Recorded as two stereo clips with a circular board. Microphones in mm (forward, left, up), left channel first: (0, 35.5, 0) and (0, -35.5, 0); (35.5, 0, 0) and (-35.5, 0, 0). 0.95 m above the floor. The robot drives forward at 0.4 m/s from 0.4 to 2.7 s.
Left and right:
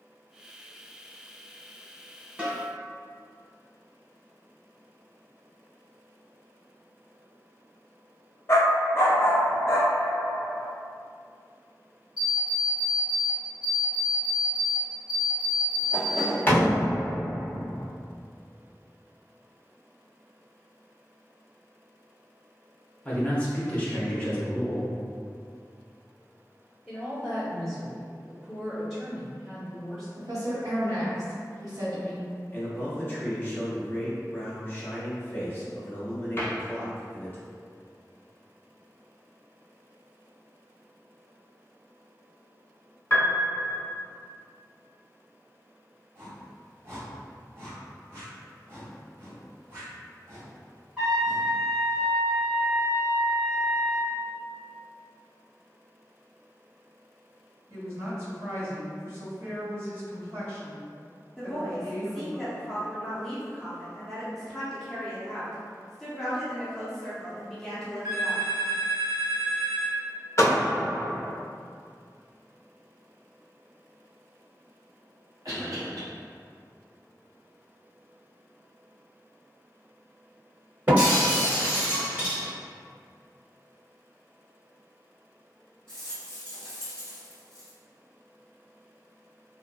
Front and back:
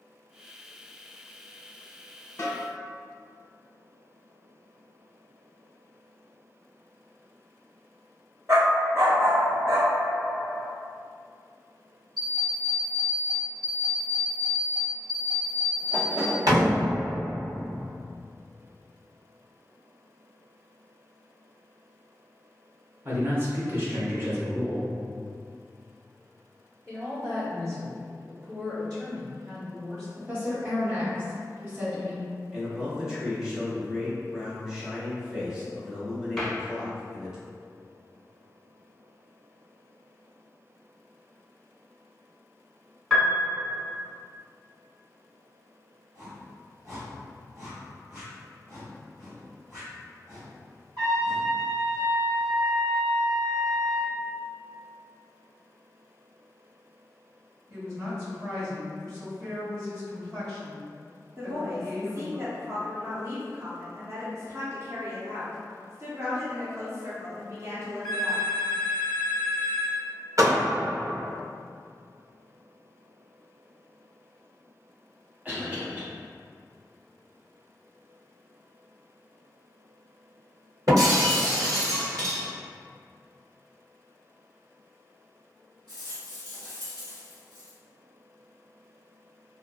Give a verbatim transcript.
Ma dinanzi più che scende In all that misery, the poor attorney had the worst. Professor Aronnax, he said to me. And above the tree showed the great, round, shining face of an illuminated clock in it. It was not surprising, for so fair was his complexion. The boys, seeing that the father would not leave the coffin and that it was time to carry it out, stood round it in a close circle and began to lift it up.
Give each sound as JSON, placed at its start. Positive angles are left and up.
{"t": 2.4, "sound": "a snare drum", "azimuth_deg": -20, "distance_m": 0.7}
{"t": 8.5, "sound": "a dog barking", "azimuth_deg": 130, "distance_m": 0.7}
{"t": 12.2, "sound": "an alarm clock", "azimuth_deg": -175, "distance_m": 1.4}
{"t": 16.5, "sound": "a door slam", "azimuth_deg": 150, "distance_m": 0.8}
{"t": 23.1, "sound": "a man speaking", "azimuth_deg": 150, "distance_m": 0.7}
{"t": 26.9, "sound": "a woman speaking", "azimuth_deg": 180, "distance_m": 1.4}
{"t": 30.2, "sound": "a woman speaking", "azimuth_deg": -120, "distance_m": 1.2}
{"t": 32.5, "sound": "a man speaking", "azimuth_deg": 110, "distance_m": 0.7}
{"t": 36.4, "sound": "a cupboard door", "azimuth_deg": 80, "distance_m": 0.8}
{"t": 43.1, "sound": "a piano", "azimuth_deg": 85, "distance_m": 0.8}
{"t": 46.1, "sound": "a whoosh", "azimuth_deg": -140, "distance_m": 1.7}
{"t": 51.0, "sound": "a trumpet", "azimuth_deg": -165, "distance_m": 1.9}
{"t": 57.7, "sound": "a woman speaking", "azimuth_deg": -135, "distance_m": 1.7}
{"t": 61.4, "sound": "a woman speaking", "azimuth_deg": 175, "distance_m": 0.6}
{"t": 68.0, "sound": "a phone ringing", "azimuth_deg": -170, "distance_m": 2.0}
{"t": 70.4, "sound": "a door slam", "azimuth_deg": 140, "distance_m": 0.6}
{"t": 75.5, "sound": "a cough", "azimuth_deg": -115, "distance_m": 0.9}
{"t": 80.9, "sound": "breaking glass", "azimuth_deg": -155, "distance_m": 1.8}
{"t": 85.9, "sound": "a rattle", "azimuth_deg": 170, "distance_m": 1.5}